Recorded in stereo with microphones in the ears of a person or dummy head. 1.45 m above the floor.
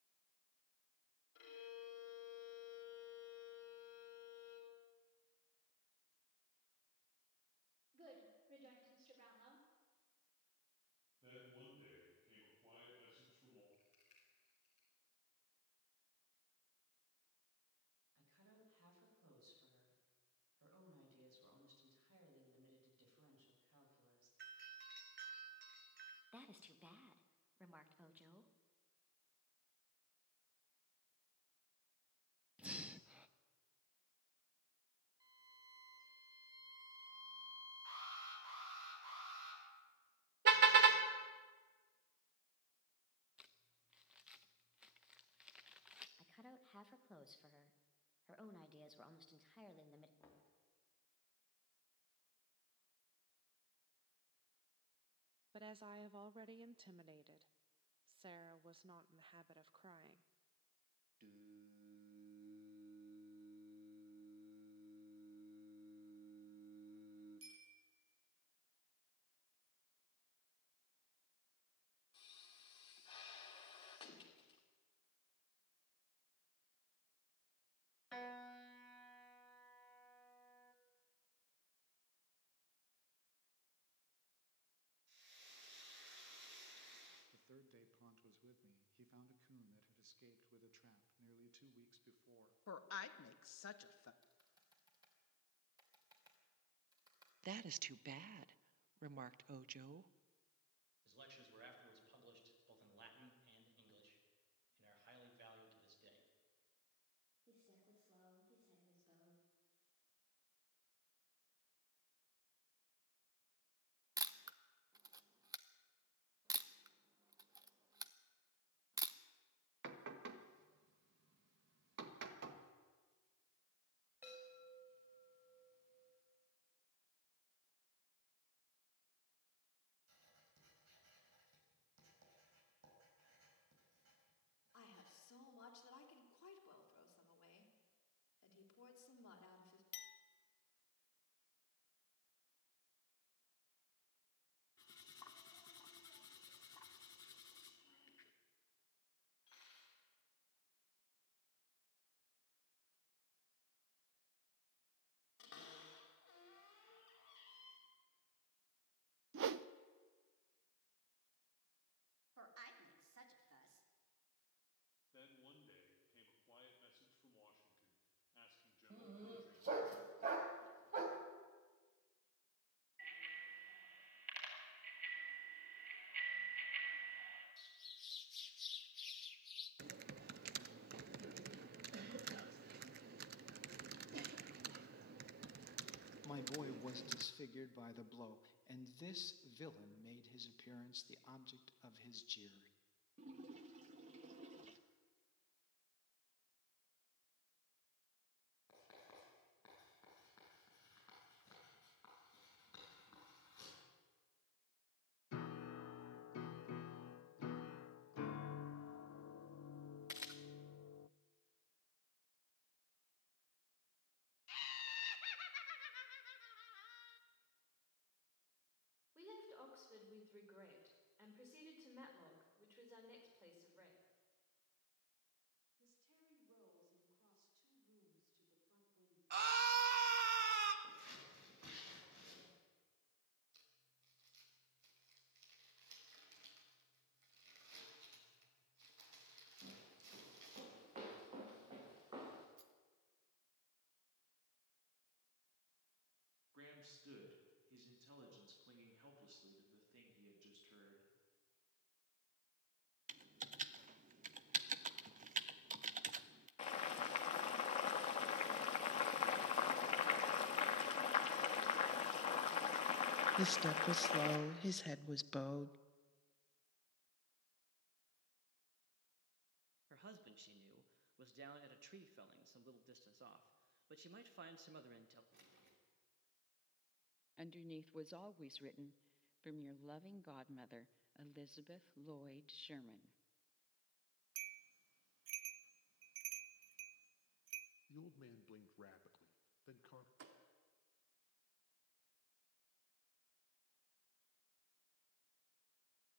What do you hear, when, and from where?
1.4 s a violin: 65° left (ahead or behind), 5 m
7.9 s a woman speaking: 35° right (ahead or behind), 4 m
11.2 s a man speaking: 25° right (ahead or behind), 7.5 m
13.7 s a rattle: 35° left (ahead or behind), 5 m
18.1 s a woman speaking: 85° right, 6.5 m
24.4 s a doorbell: 50° right (ahead or behind), 1.5 m
26.3 s a woman speaking: 5° right (ahead or behind), 1.6 m
32.6 s breathing: 10° right (ahead or behind), 0.9 m
35.2 s a violin: 20° right (ahead or behind), 1.0 m
37.9 s an alarm: 70° right (ahead or behind), 8 m
40.5 s a car horn: 60° right (ahead or behind), 2 m
43.4 s crumpling: 5° right (ahead or behind), 0.8 m
46.2 s a woman speaking: centre (ahead or behind), 1.5 m
50.2 s knocking: 15° left (ahead or behind), 3 m
55.5 s a woman speaking: 20° right (ahead or behind), 0.5 m
61.2 s singing: 50° right (ahead or behind), 1.7 m
67.4 s a bell: 80° right, 8 m
72.1 s a pop: 30° left (ahead or behind), 2 m
78.1 s a piano: centre (ahead or behind), 2.5 m
85.1 s frying: 70° right (ahead or behind), 8 m
87.3 s a man speaking: 65° right (ahead or behind), 1.4 m
92.7 s a woman speaking: 75° left (ahead or behind), 1.4 m
94.2 s typing on a keyboard: 25° right (ahead or behind), 3.5 m
97.4 s a woman speaking: 50° right (ahead or behind), 0.6 m
101.0 s a man speaking: 60° right (ahead or behind), 5.5 m
107.5 s a woman speaking: 25° right (ahead or behind), 4.5 m
114.2 s a camera shutter: 20° right (ahead or behind), 0.8 m
119.8 s knocking: 65° right (ahead or behind), 1.8 m
124.2 s a chime: 5° right (ahead or behind), 6 m
130.1 s writing: 85° right, 5.5 m
134.7 s a woman speaking: 80° left, 3.5 m
139.9 s a clink: 55° left (ahead or behind), 1.6 m
144.8 s cutlery clinking: 25° left (ahead or behind), 1.7 m
149.5 s cutlery clinking: 30° left (ahead or behind), 7 m
155.4 s a cupboard door: 65° left (ahead or behind), 5.5 m
159.3 s a whoosh: 70° right (ahead or behind), 0.7 m
162.4 s a woman speaking: 85° right, 3 m
165.1 s a man speaking: 20° left (ahead or behind), 3.5 m
168.9 s a dog barking: 45° right (ahead or behind), 3.5 m
173.0 s a bicycle bell: 50° right (ahead or behind), 8.5 m
177.6 s a bird: centre (ahead or behind), 2 m
179.8 s typing on a keyboard: 50° right (ahead or behind), 0.7 m
186.2 s a man speaking: 20° left (ahead or behind), 1.5 m
193.2 s a splash: 40° right (ahead or behind), 1.3 m
198.7 s writing: 20° left (ahead or behind), 9 m
205.3 s a piano: 90° left, 0.5 m
210.1 s a camera shutter: 10° right (ahead or behind), 1.0 m
214.5 s laughter: 85° left, 1.0 m
219.2 s a woman speaking: 10° right (ahead or behind), 5 m
225.8 s a woman speaking: 85° right, 5 m
229.3 s a scream: 50° right (ahead or behind), 1.5 m
230.8 s scissors: 55° right (ahead or behind), 7.5 m
233.5 s crumpling: 65° right (ahead or behind), 5 m
239.6 s footsteps: 50° right (ahead or behind), 6 m; by 242.5 s 15° right (ahead or behind), 3.5 m
242.6 s a rattle: 70° right (ahead or behind), 1.9 m
246.5 s a man speaking: 75° right (ahead or behind), 3 m
253.1 s typing on a keyboard: 35° right (ahead or behind), 0.6 m
256.6 s boiling: 35° left (ahead or behind), 1.6 m
263.4 s a woman speaking: centre (ahead or behind), 0.9 m
269.9 s a man speaking: 55° right (ahead or behind), 1.5 m
275.3 s keys jangling: 50° right (ahead or behind), 2.5 m
277.4 s a woman speaking: 5° right (ahead or behind), 0.6 m
284.4 s a bell: 75° right (ahead or behind), 0.6 m
287.9 s a man speaking: 70° left (ahead or behind), 0.8 m
290.2 s a thud: 55° right (ahead or behind), 1.5 m